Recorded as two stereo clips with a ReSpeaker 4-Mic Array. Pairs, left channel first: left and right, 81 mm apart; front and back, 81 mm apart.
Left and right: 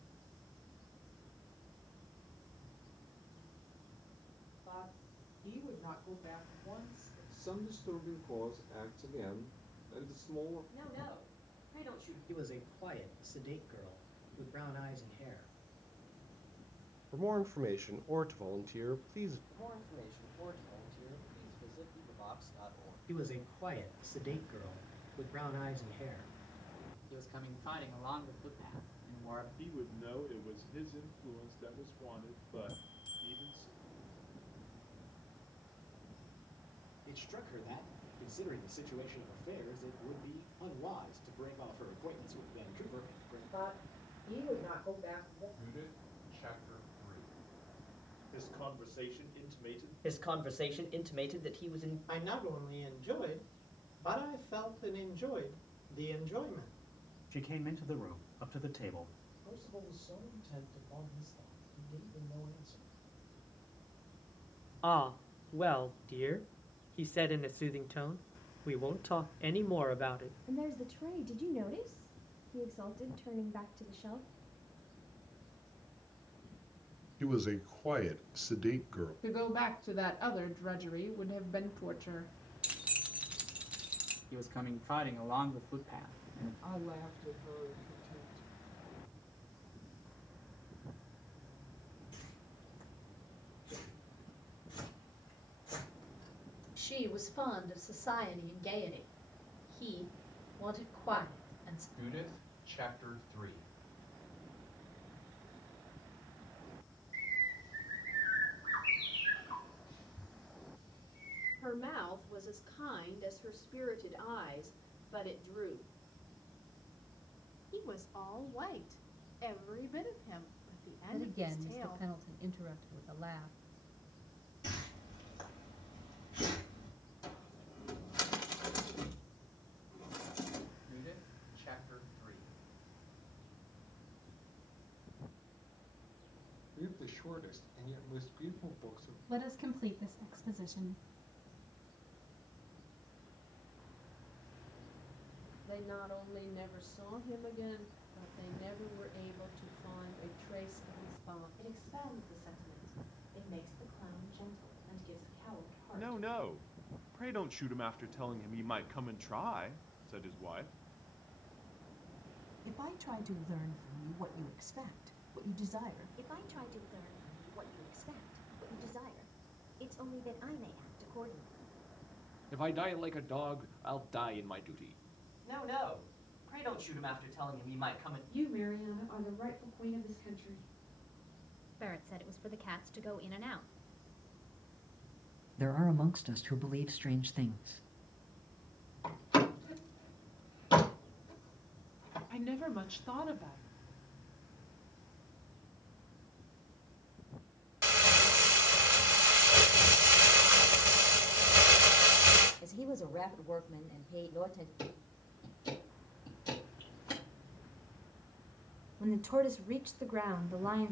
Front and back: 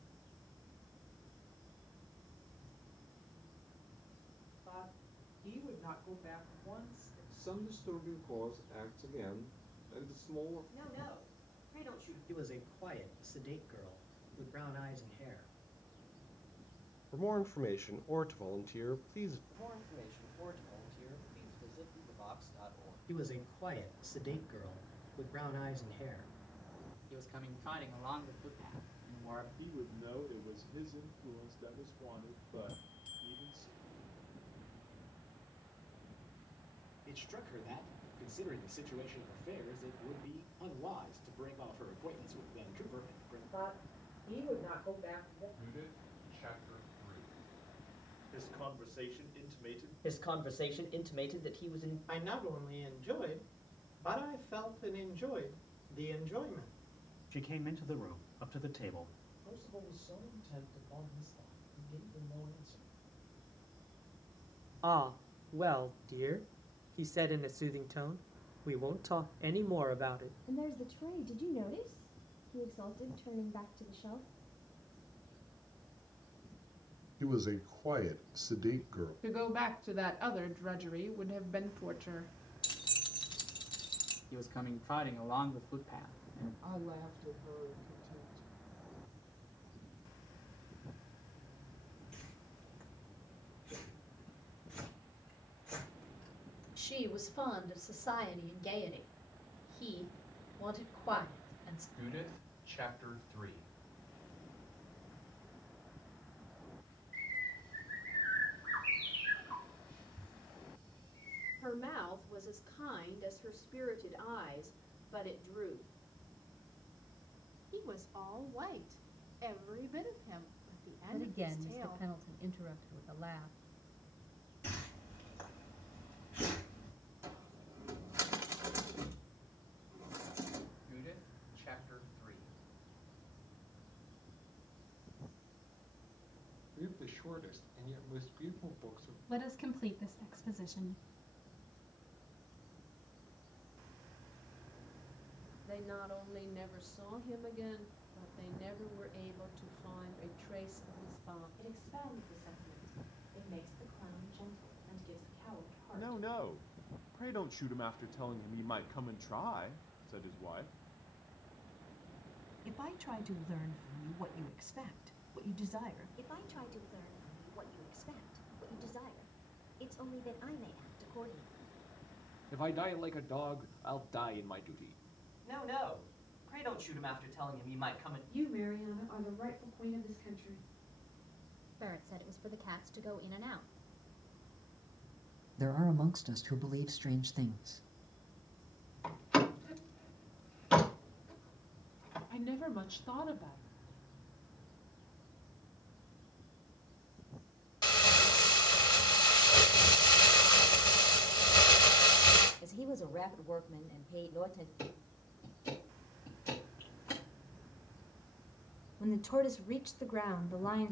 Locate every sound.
4.7 s a woman speaking: 75° left, 5 m; by 7.2 s 55° left, 5.5 m
7.3 s a man speaking: 75° left, 2 m
10.7 s a man speaking: 55° left, 3 m
12.3 s a man speaking: 80° left, 2.5 m
17.1 s a man speaking: 45° right, 0.6 m
19.5 s a man speaking: 80° left, 3.5 m
23.1 s a man speaking: 25° left, 2.5 m
27.1 s a man speaking: 90° left, 3 m
29.6 s a man speaking: 155° left, 1.7 m
32.7 s a bell: 105° left, 1.9 m
37.1 s a man speaking: 85° left, 3.5 m
43.5 s a woman speaking: 55° left, 5 m
45.6 s a man speaking: 90° left, 4 m
48.3 s a man speaking: 85° left, 3.5 m
50.0 s a man speaking: 10° right, 1.6 m
52.1 s a man speaking: 70° left, 3 m
57.3 s a man speaking: 40° left, 1.4 m
59.3 s a man speaking: 55° left, 5 m
64.8 s a woman speaking: 155° left, 0.6 m
70.5 s a woman speaking: 5° left, 1.1 m
77.2 s a man speaking: straight behind, 0.9 m
79.2 s a woman speaking: 105° left, 1.1 m
82.6 s keys jangling: 15° right, 0.8 m
84.3 s a man speaking: 35° left, 1.8 m
86.6 s a woman speaking: 175° left, 1.2 m
92.1 s a whoosh: 80° left, 3 m
96.8 s a woman speaking: 40° left, 3 m
102.0 s a man speaking: 60° left, 6 m
107.1 s a bird: 70° left, 4.5 m
111.6 s a woman speaking: 50° left, 3 m
117.7 s a woman speaking: 135° left, 1.1 m
121.1 s a woman speaking: 135° right, 0.6 m
124.6 s a whoosh: 65° left, 4.5 m
127.2 s a cupboard door: 120° left, 1.4 m
130.9 s a man speaking: 55° left, 5.5 m
136.8 s a man speaking: 110° left, 1.6 m
139.3 s a woman speaking: 65° right, 0.8 m
145.6 s a woman speaking: 95° left, 1.0 m
151.6 s a woman speaking: 55° left, 4 m
155.9 s a man speaking: 10° right, 0.5 m
162.7 s a woman speaking: 100° right, 0.8 m
166.2 s a woman speaking: 30° right, 1.2 m
172.5 s a man speaking: straight ahead, 0.8 m
175.4 s a man speaking: 60° left, 4.5 m
178.3 s a woman speaking: 75° left, 3.5 m
181.8 s a woman speaking: 160° left, 0.9 m
185.6 s a man speaking: 155° right, 0.7 m
189.0 s a door slam: 80° left, 1.7 m
192.3 s a woman speaking: 10° left, 1.6 m
197.8 s crumpling: 30° right, 1.4 m
202.6 s a woman speaking: 45° left, 1.4 m
204.8 s ticking: 55° left, 3 m
209.0 s a woman speaking: 35° right, 1.2 m